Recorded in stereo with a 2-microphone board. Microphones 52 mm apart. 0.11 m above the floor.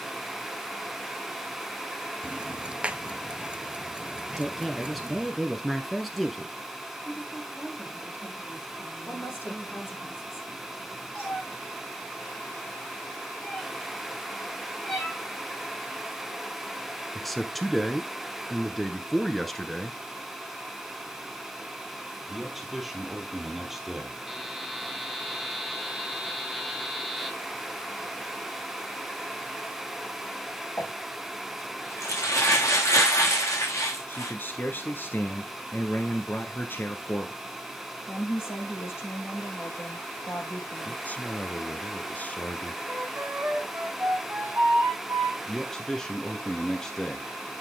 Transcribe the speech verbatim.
Take care of this baby was my first duty. What must be the consequences? Except today and the day before yesterday. The exhibition opened the next day. He could scarcely stand, and Raymond brought her chair forward. When he said he was trained under Holton, God be praised. Smile a little at the sergeant. The exhibition opened the next day.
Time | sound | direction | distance
2.2 | ticking | 20° right (ahead or behind) | 0.7 m
4.3 | a woman speaking | centre (ahead or behind) | 1.1 m
7.0 | a woman speaking | 35° left (ahead or behind) | 5.5 m
9.1 | a woman speaking | 40° left (ahead or behind) | 5 m
11.2 | a cat meowing | 15° left (ahead or behind) | 4 m
17.1 | a man speaking | 5° left (ahead or behind) | 1.3 m
22.3 | a man speaking | 5° right (ahead or behind) | 2.5 m
24.3 | a buzzer | 5° right (ahead or behind) | 1.6 m
30.8 | crumpling | 65° left (ahead or behind) | 5.5 m
34.1 | a man speaking | 40° left (ahead or behind) | 1.5 m
38.1 | a woman speaking | 50° left (ahead or behind) | 6 m
40.9 | a man speaking | 30° left (ahead or behind) | 1.2 m
42.8 | a flute | 40° right (ahead or behind) | 3.5 m
45.5 | a man speaking | 10° left (ahead or behind) | 1.7 m